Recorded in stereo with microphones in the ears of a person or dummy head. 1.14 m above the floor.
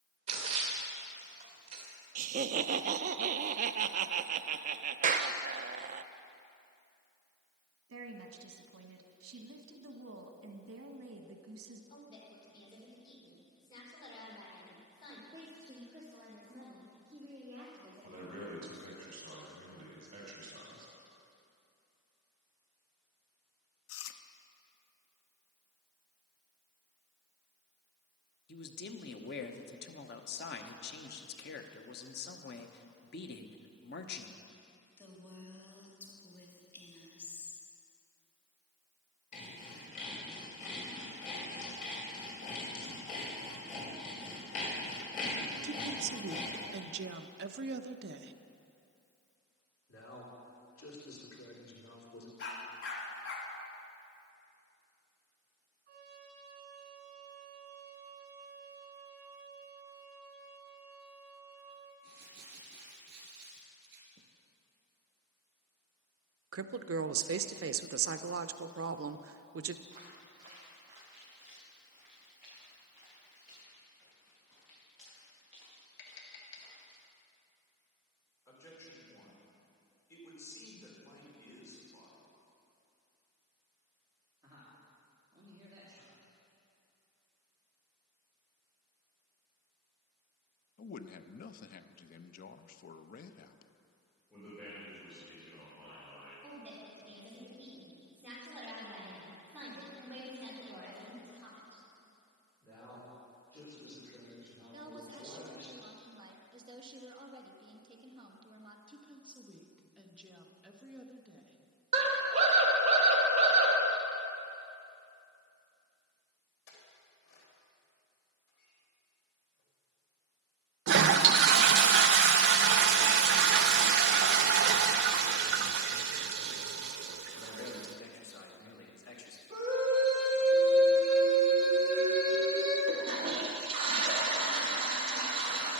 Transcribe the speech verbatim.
Very much disappointed, she lifted the wool, and there lay the goose's own bit to be as if he'd eaten. Snapped the letter out of the bag. Son, please between Crystal and his mother. He really reacted. Well, I realize it's exercise. Really, it's exercise. He was dimly aware that the tumult outside had changed its character, was in some way beating, marching. The world within us. Tickets a week and jam every other day. Now, just as the dragon's mouth was Crippled Girl was face to face with a psychological problem which it Objection one. It would seem that light is fun. Uh-huh. Let me hear that. I wouldn't have nothing happen to them jars for a red apple. When the bandage was taken off my eye. Oh, that was the end of his eating. Snapped the letter out of my hand. Signed it and waved it at the door as he was caught. Now, just as the dragon's mouth Now was actually walking by, as though she were already being taken home to her mother. Two pence a week and jam every other day.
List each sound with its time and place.
0.3 s a splash: 35° right (ahead or behind), 1.7 m
2.1 s laughter: 40° right (ahead or behind), 0.5 m
5.0 s a clap: 40° right (ahead or behind), 0.5 m
7.9 s a woman speaking: 80° right, 1.1 m
11.9 s a woman speaking: 30° left (ahead or behind), 3.5 m
15.3 s a woman speaking: 20° right (ahead or behind), 2 m
18.0 s a man speaking: 45° right (ahead or behind), 5 m
23.9 s chewing: 80° left, 0.5 m
28.5 s a man speaking: 55° left (ahead or behind), 0.8 m
35.0 s a woman speaking: 15° left (ahead or behind), 2.5 m
39.3 s sawing: 55° left (ahead or behind), 5 m
45.6 s a woman speaking: 60° right (ahead or behind), 0.6 m
49.9 s a man speaking: 85° left, 3 m
52.4 s a dog barking: 65° left (ahead or behind), 2.5 m
55.9 s a trumpet: 55° right (ahead or behind), 1.9 m
62.0 s crumpling: 65° right (ahead or behind), 3 m
66.5 s a woman speaking: 70° right (ahead or behind), 0.5 m
69.8 s footsteps: 35° right (ahead or behind), 3.5 m; by 77.0 s 15° left (ahead or behind), 11 m
76.0 s tapping: 65° left (ahead or behind), 1.5 m
78.5 s a man speaking: 20° left (ahead or behind), 4.5 m
84.4 s a man speaking: 20° right (ahead or behind), 2.5 m
90.8 s a man speaking: 55° left (ahead or behind), 0.6 m
94.3 s a man speaking: 5° left (ahead or behind), 4.5 m
96.4 s a woman speaking: 5° right (ahead or behind), 3.5 m
102.6 s a man speaking: 20° left (ahead or behind), 4.5 m
104.7 s a woman speaking: 25° right (ahead or behind), 1.4 m
108.9 s a woman speaking: centre (ahead or behind), 1.3 m
111.9 s a scream: 30° right (ahead or behind), 2 m
116.7 s a clink: 75° left (ahead or behind), 4 m
120.9 s a toilet flushing: 70° right (ahead or behind), 0.6 m
127.3 s a man speaking: 85° left, 2 m
129.5 s a scream: 25° right (ahead or behind), 2.5 m
132.9 s a toilet flushing: 25° right (ahead or behind), 1.6 m